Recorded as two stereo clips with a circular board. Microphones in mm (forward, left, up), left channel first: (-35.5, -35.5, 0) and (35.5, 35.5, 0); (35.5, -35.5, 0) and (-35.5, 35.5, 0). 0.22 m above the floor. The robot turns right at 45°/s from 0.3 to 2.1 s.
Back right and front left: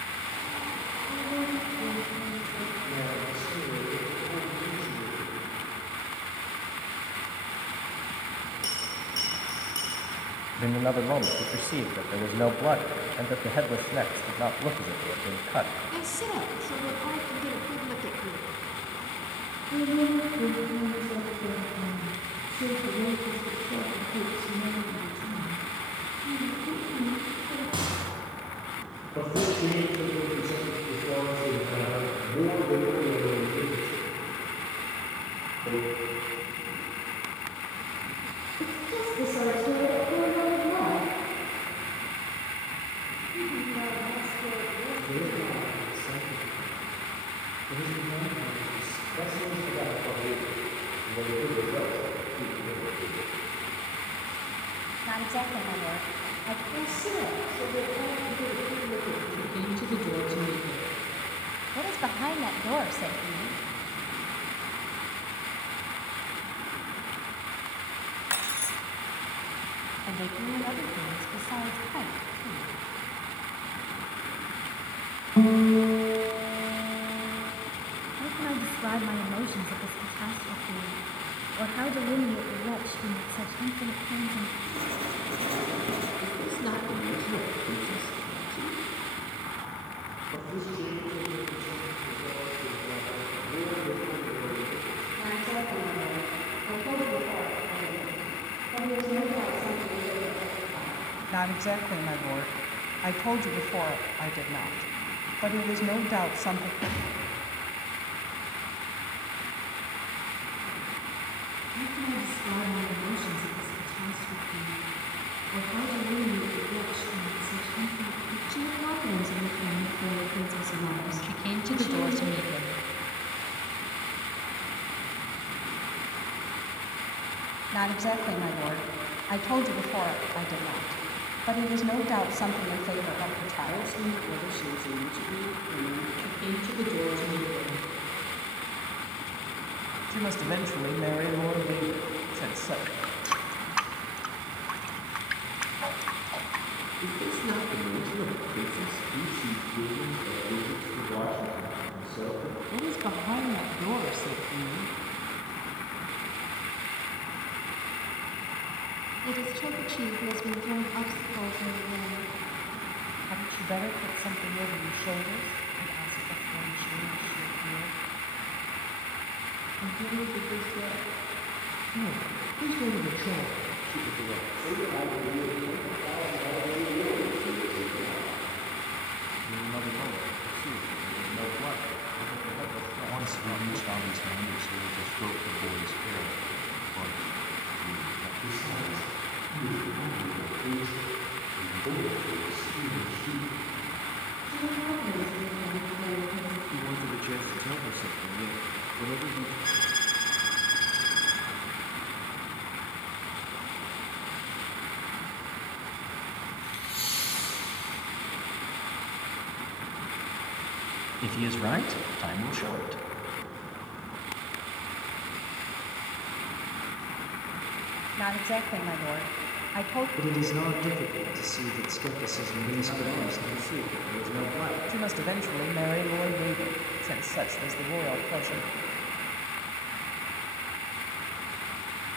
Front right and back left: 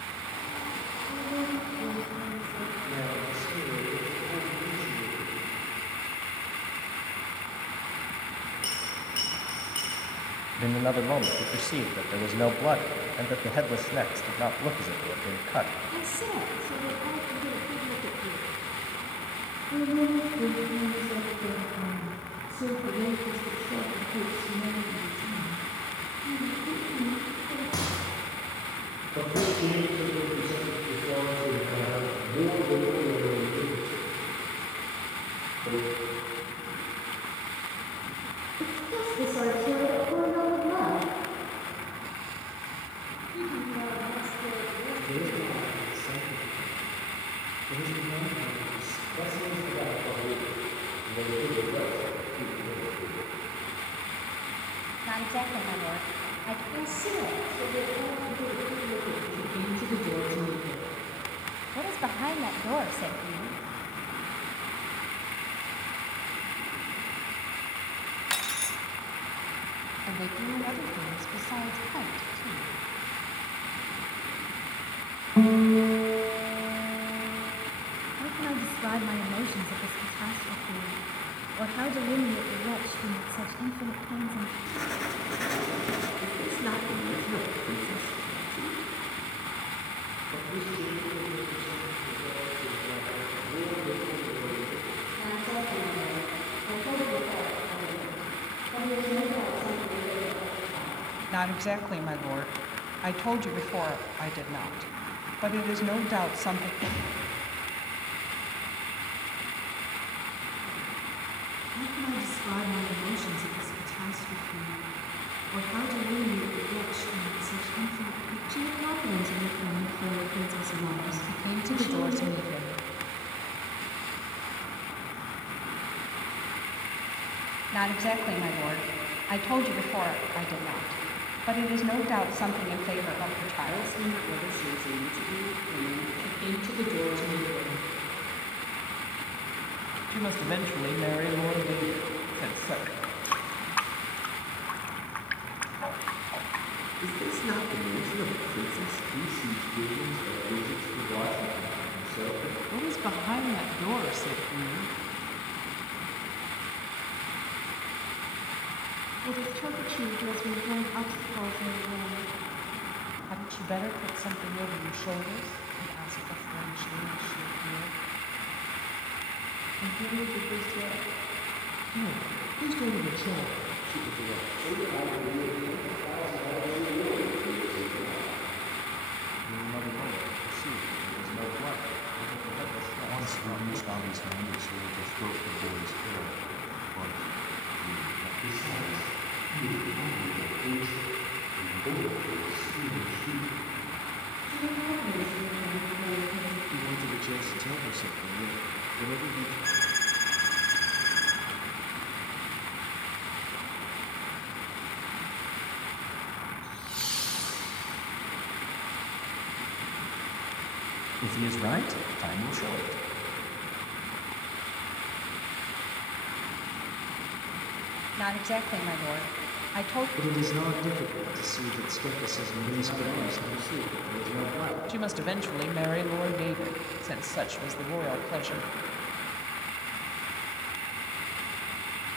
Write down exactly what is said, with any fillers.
In another moment, he perceived that there was no blood, and that the headless necks did not look as if they had been cut. I saw it, so that I could get a good look at you. The woman with the hands up their arm, so the locusts that shot the hooks and everything. The fourteen to the percent performance is more than what we were doing. It's just the sort of Not exactly, my lord. I can see it, so that all people can look at the game to the door to meet it. What is behind that door, said he? And they do other things besides fight, too. How can I describe my emotions at this catastrophe? Or how delineate the wretch who made such infinite pains and... It's not in your throat, Princess. But this dream is a percent of the God is more than I'm talking about it. I told you about it. And there's no doubt something that at the time. Not exactly, my lord. I told you before I did not. But it is no doubt something... How can I describe my emotions of this catastrophe? Or how delineate the wretch who made such infinite... She had confidence in her friend before the Princess Alarms. She came to the door to meet him. Not exactly, my lord. I told you before I did not. But it is no doubt something in favor of the child. She came to the door to meet him. She must eventually marry Lord Vader, said Cedric. Is this not the notion of a princess who sees visions of agents to Washington himself? What is behind that door, said he? It is Tokichi who has been going up to call her away. Hadn't you better put something over your shoulders? He asked the French as she appeared. And give me the first step. No, who's going to yourself? She was the one. So that I will be able to take a thousand dollars in the world to take it out. In another moment, I see it. There was no blood. Once we used on his hand, it should have broke the boy's hair. But besides, he was the only one that is a bullet for a speeding shoot. He wanted a chance to tell her something, yet whatever he... If he is right, time will show it. Not exactly, my lord. I told you... But it is not difficult to see that skepticism in this case can see that there is no blood. She must eventually marry Lord David, since such was the royal pleasure.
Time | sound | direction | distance
1.1 | a woman speaking | 115° left | 6.5 m
2.8 | a man speaking | 165° right | 9 m
8.6 | a dropped coin | 170° left | 6 m
10.6 | a man speaking | 20° left | 0.9 m
15.9 | a woman speaking | 135° left | 1.9 m
19.7 | a woman speaking | 115° right | 3.5 m
26.2 | a woman speaking | 20° left | 9 m
27.7 | a rattle | 5° left | 3.5 m
29.1 | a man speaking | 160° left | 6 m
35.7 | hammering | 160° left | 7.5 m
38.6 | a woman speaking | 155° right | 2.5 m
43.3 | a woman speaking | 25° right | 4 m
45.0 | a man speaking | 175° right | 5 m
49.1 | a man speaking | 35° right | 10 m
55.0 | a woman speaking | 100° right | 1.7 m
56.7 | a woman speaking | 145° left | 5 m
59.3 | a woman speaking | 115° right | 3.5 m
61.8 | a woman speaking | 115° left | 1.0 m
68.3 | cutlery clinking | 35° left | 0.6 m
70.1 | a woman speaking | 75° right | 1.5 m
75.4 | a guitar | 135° right | 2.5 m
78.2 | a woman speaking | 90° left | 1.0 m
84.7 | writing | 40° left | 1.8 m
86.2 | a man speaking | 110° right | 3 m
90.3 | a man speaking | 165° left | 5.5 m
95.2 | a woman speaking | 5° right | 7.5 m
101.3 | a woman speaking | 135° right | 1.0 m
106.8 | a thud | 140° left | 8 m
111.8 | a woman speaking | 45° left | 3 m
118.5 | a woman speaking | straight behind | 3 m
121.2 | a woman speaking | 60° right | 1.3 m
127.7 | a woman speaking | 115° right | 1.5 m
133.6 | a man speaking | 155° right | 3 m
136.2 | a woman speaking | 40° left | 6 m
140.1 | a woman speaking | 10° left | 1.5 m
142.9 | a running tap | 15° right | 0.6 m
147.0 | a man speaking | 15° left | 2.5 m
149.1 | a man speaking | 130° right | 3 m
152.7 | a woman speaking | 45° left | 1.7 m
159.2 | a woman speaking | 150° right | 1.8 m
163.3 | a woman speaking | 5° left | 0.9 m
169.8 | a woman speaking | 100° right | 4 m
171.9 | a man speaking | 60° right | 3 m
174.6 | a man speaking | 35° right | 9 m
179.4 | a man speaking | 65° right | 1.8 m
183.1 | a man speaking | 120° left | 1.7 m
188.4 | a man speaking | 55° left | 9.5 m
194.5 | a woman speaking | 120° left | 6 m
196.7 | a man speaking | 115° left | 1.8 m
199.6 | a violin | 105° right | 1.1 m
206.6 | laughter | 125° right | 4.5 m
211.2 | a man speaking | 60° right | 1.6 m
218.2 | a woman speaking | 150° right | 1.0 m
220.2 | a man speaking | 175° left | 2 m
222.6 | a man speaking | 100° left | 2.5 m
224.9 | a woman speaking | 45° left | 1.1 m